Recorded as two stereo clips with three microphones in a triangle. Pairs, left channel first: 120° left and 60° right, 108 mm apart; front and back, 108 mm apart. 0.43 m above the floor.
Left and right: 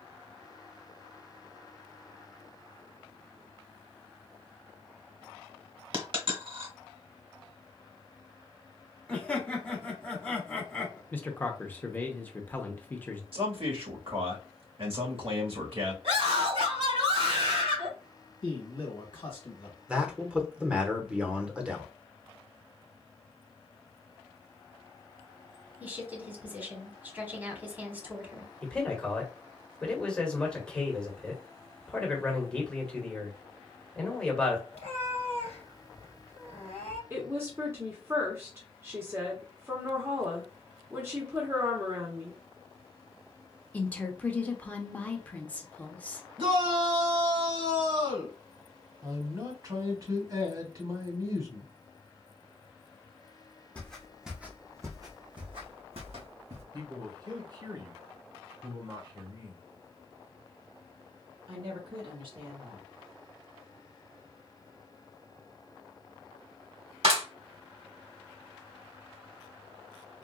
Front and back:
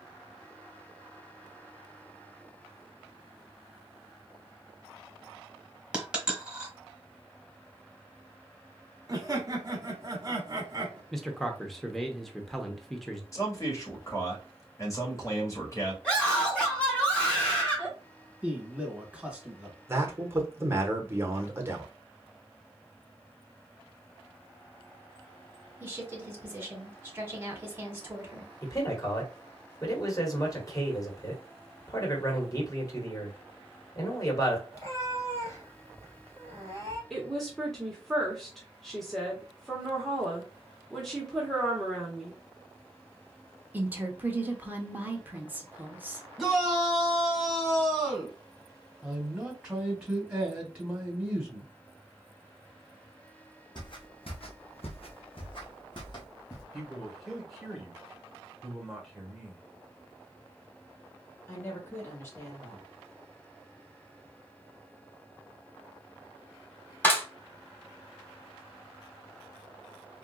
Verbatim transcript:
Mister Crocker surveyed his repellent features. Some fish were caught, and some clams were kept. Being little accustomed to that will put the matter beyond a doubt. He shifted his position, stretching out his hands toward her. A pit, I call it, but it was as much a cave as a pit, part of it running deeply into the earth, and only about a... It whispered to me first, she said, from Norhala, when she put her arm around me. Interpreted upon my principles. Goal! I'm not trying to add to my amusement. People will hear you, who will not hear me. I never could understand that.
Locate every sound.
5.9 s a dropped coin: 100° right, 1.1 m
9.1 s laughter: 170° right, 1.3 m
11.1 s a man speaking: 85° left, 0.8 m
13.3 s a man speaking: 55° right, 1.6 m
16.0 s a scream: 80° right, 2.5 m
18.4 s a man speaking: 100° left, 1.2 m
19.9 s a man speaking: 135° right, 0.9 m
25.8 s a woman speaking: 125° right, 1.4 m
28.6 s a man speaking: 40° left, 1.4 m
34.7 s a cat meowing: 60° right, 2.5 m
37.1 s a woman speaking: 80° right, 1.1 m
43.7 s a woman speaking: 155° left, 0.8 m
46.4 s a shout: 90° right, 1.9 m
49.0 s a man speaking: 100° right, 1.6 m
53.8 s footsteps: 40° left, 1.0 m; by 56.6 s 50° right, 1.6 m
56.7 s a man speaking: 90° right, 1.3 m
61.5 s a woman speaking: 60° right, 1.5 m
67.0 s a clap: 70° right, 1.8 m